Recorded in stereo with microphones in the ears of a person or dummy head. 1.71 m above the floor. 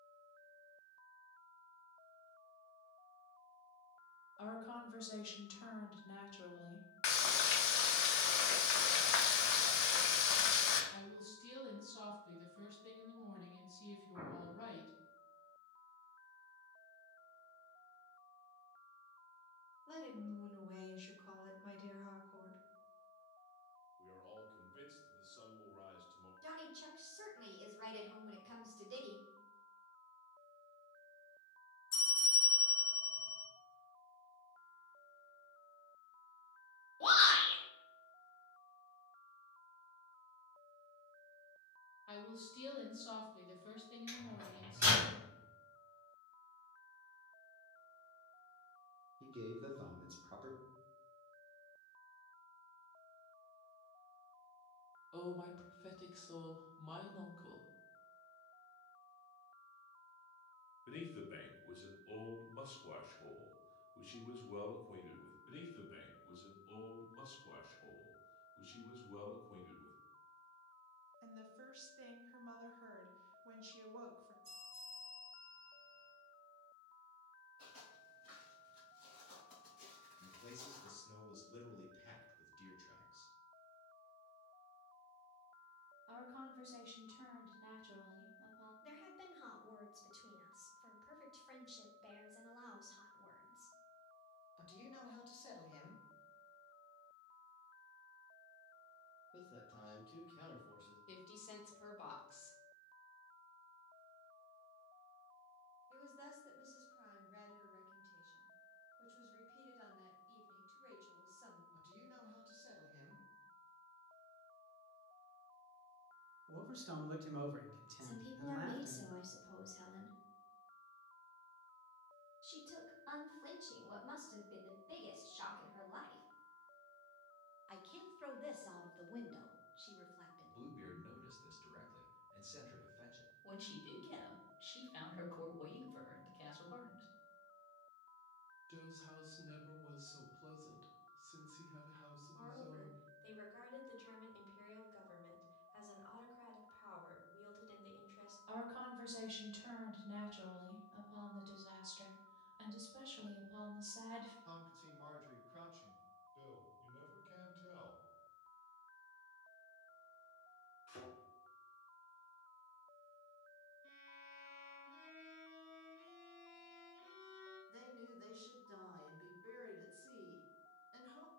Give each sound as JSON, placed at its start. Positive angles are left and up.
{"t": 4.4, "sound": "a woman speaking", "side_deg": 80, "distance_m": 1.1}
{"t": 7.0, "sound": "frying", "side_deg": 60, "distance_m": 0.5}
{"t": 10.9, "sound": "a woman speaking", "side_deg": 50, "distance_m": 1.0}
{"t": 14.2, "sound": "an explosion", "side_deg": -15, "distance_m": 0.6}
{"t": 19.9, "sound": "a woman speaking", "side_deg": 20, "distance_m": 1.1}
{"t": 24.0, "sound": "a man speaking", "side_deg": 25, "distance_m": 0.8}
{"t": 26.4, "sound": "a woman speaking", "side_deg": -70, "distance_m": 0.9}
{"t": 31.9, "sound": "a bell", "side_deg": 55, "distance_m": 1.7}
{"t": 37.0, "sound": "a shout", "side_deg": 65, "distance_m": 1.5}
{"t": 42.1, "sound": "a woman speaking", "side_deg": 30, "distance_m": 1.2}
{"t": 44.1, "sound": "a microwave", "side_deg": -10, "distance_m": 0.9}
{"t": 49.2, "sound": "a man speaking", "side_deg": -25, "distance_m": 0.5}
{"t": 55.1, "sound": "a woman speaking", "side_deg": 0, "distance_m": 0.6}
{"t": 60.9, "sound": "a man speaking", "side_deg": 40, "distance_m": 0.7}
{"t": 65.5, "sound": "a man speaking", "side_deg": 65, "distance_m": 1.6}
{"t": 71.2, "sound": "a woman speaking", "side_deg": -70, "distance_m": 0.5}
{"t": 74.4, "sound": "a bell", "side_deg": -20, "distance_m": 0.9}
{"t": 77.6, "sound": "footsteps", "side_deg": -25, "distance_m": 1.9}
{"t": 80.2, "sound": "a man speaking", "side_deg": 65, "distance_m": 1.4}
{"t": 86.1, "sound": "a woman speaking", "side_deg": -50, "distance_m": 0.8}
{"t": 88.8, "sound": "a woman speaking", "side_deg": 0, "distance_m": 0.8}
{"t": 94.6, "sound": "a man speaking", "side_deg": 25, "distance_m": 0.9}
{"t": 99.3, "sound": "a man speaking", "side_deg": 25, "distance_m": 0.6}
{"t": 101.1, "sound": "a woman speaking", "side_deg": 40, "distance_m": 1.1}
{"t": 105.9, "sound": "a woman speaking", "side_deg": -15, "distance_m": 0.9}
{"t": 111.7, "sound": "a man speaking", "side_deg": -25, "distance_m": 1.3}
{"t": 116.5, "sound": "a man speaking", "side_deg": -70, "distance_m": 0.5}
{"t": 118.0, "sound": "a woman speaking", "side_deg": 40, "distance_m": 1.7}
{"t": 122.4, "sound": "a woman speaking", "side_deg": -15, "distance_m": 1.2}
{"t": 127.7, "sound": "a woman speaking", "side_deg": -10, "distance_m": 0.5}
{"t": 130.5, "sound": "a man speaking", "side_deg": -15, "distance_m": 0.9}
{"t": 133.4, "sound": "a man speaking", "side_deg": 40, "distance_m": 1.4}
{"t": 138.7, "sound": "a woman speaking", "side_deg": -15, "distance_m": 0.6}
{"t": 142.3, "sound": "a woman speaking", "side_deg": 75, "distance_m": 1.6}
{"t": 148.5, "sound": "a woman speaking", "side_deg": -35, "distance_m": 0.9}
{"t": 154.4, "sound": "a man speaking", "side_deg": -70, "distance_m": 1.2}
{"t": 156.3, "sound": "a man speaking", "side_deg": 40, "distance_m": 1.4}
{"t": 160.9, "sound": "a thud", "side_deg": 30, "distance_m": 1.5}
{"t": 163.8, "sound": "a violin", "side_deg": 75, "distance_m": 1.8}
{"t": 167.7, "sound": "a woman speaking", "side_deg": -60, "distance_m": 0.7}